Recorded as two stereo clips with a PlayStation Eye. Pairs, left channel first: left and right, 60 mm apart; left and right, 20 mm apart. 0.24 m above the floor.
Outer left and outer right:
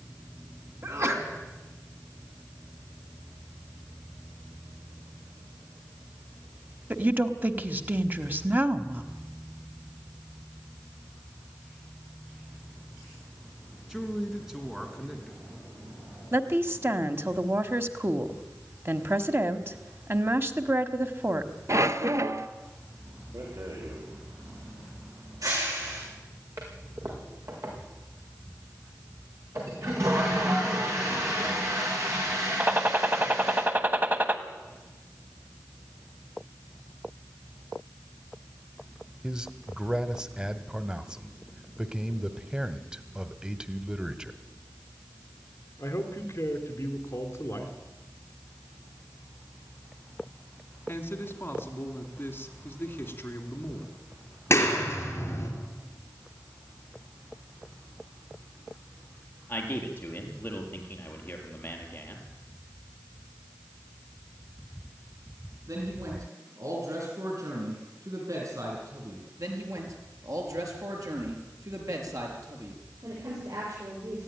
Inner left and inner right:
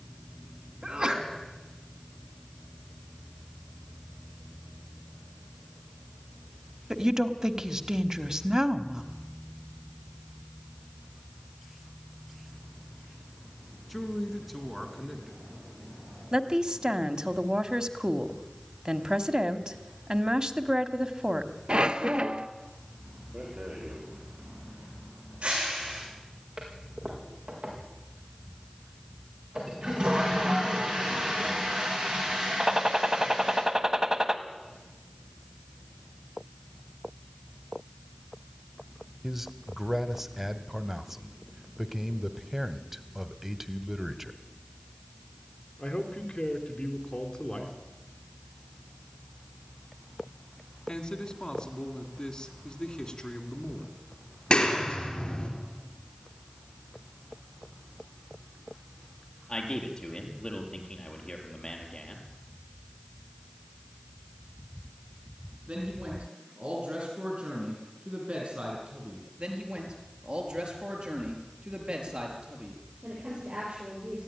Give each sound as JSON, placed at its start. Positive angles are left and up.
{"t": 0.8, "sound": "a sneeze", "side_deg": -50, "distance_m": 3.0}
{"t": 6.9, "sound": "a woman speaking", "side_deg": -30, "distance_m": 1.2}
{"t": 13.9, "sound": "a man speaking", "side_deg": -5, "distance_m": 3.0}
{"t": 16.3, "sound": "a woman speaking", "side_deg": -40, "distance_m": 1.2}
{"t": 21.7, "sound": "a squeak", "side_deg": -55, "distance_m": 0.8}
{"t": 23.3, "sound": "a rattle", "side_deg": -85, "distance_m": 10.0}
{"t": 26.6, "sound": "a toilet flushing", "side_deg": -50, "distance_m": 5.0}
{"t": 32.6, "sound": "a gunshot", "side_deg": -30, "distance_m": 1.3}
{"t": 39.2, "sound": "a man speaking", "side_deg": -15, "distance_m": 1.1}
{"t": 45.8, "sound": "a man speaking", "side_deg": 45, "distance_m": 3.0}
{"t": 50.9, "sound": "a man speaking", "side_deg": 35, "distance_m": 3.0}
{"t": 54.5, "sound": "a clap", "side_deg": 45, "distance_m": 4.0}
{"t": 59.5, "sound": "a man speaking", "side_deg": 30, "distance_m": 4.5}
{"t": 65.7, "sound": "a man speaking", "side_deg": -70, "distance_m": 8.5}
{"t": 69.4, "sound": "a man speaking", "side_deg": -65, "distance_m": 4.5}
{"t": 73.0, "sound": "a woman speaking", "side_deg": -80, "distance_m": 7.0}